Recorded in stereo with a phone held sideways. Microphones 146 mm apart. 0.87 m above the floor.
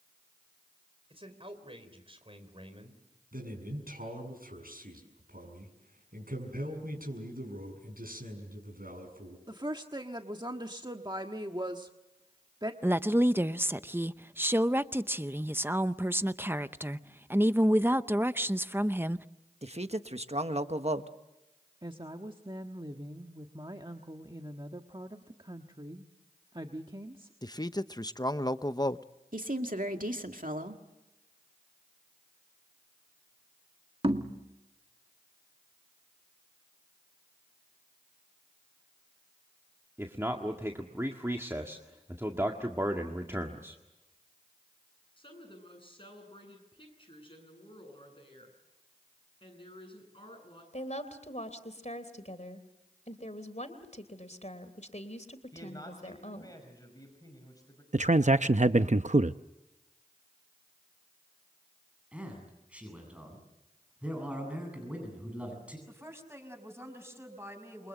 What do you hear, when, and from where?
1.1 s a man speaking: 40° right (ahead or behind), 4.5 m
3.3 s a man speaking: 85° right, 7 m
9.5 s a woman speaking: 30° right (ahead or behind), 1.3 m
12.8 s a woman speaking: 15° right (ahead or behind), 0.7 m
19.6 s a man speaking: 45° right (ahead or behind), 1.3 m
21.8 s a woman speaking: 35° right (ahead or behind), 1.3 m
27.4 s a man speaking: 25° left (ahead or behind), 0.8 m
29.3 s a woman speaking: 70° right (ahead or behind), 2.5 m
34.0 s knocking: 40° right (ahead or behind), 1.6 m
40.0 s a man speaking: 15° right (ahead or behind), 1.8 m
45.2 s a woman speaking: 35° left (ahead or behind), 9.5 m
50.7 s a woman speaking: 50° left (ahead or behind), 3 m
55.5 s a man speaking: 25° left (ahead or behind), 5.5 m
57.9 s a man speaking: 55° right (ahead or behind), 0.6 m
62.1 s a man speaking: 10° right (ahead or behind), 8.5 m
65.9 s a woman speaking: 15° right (ahead or behind), 5.5 m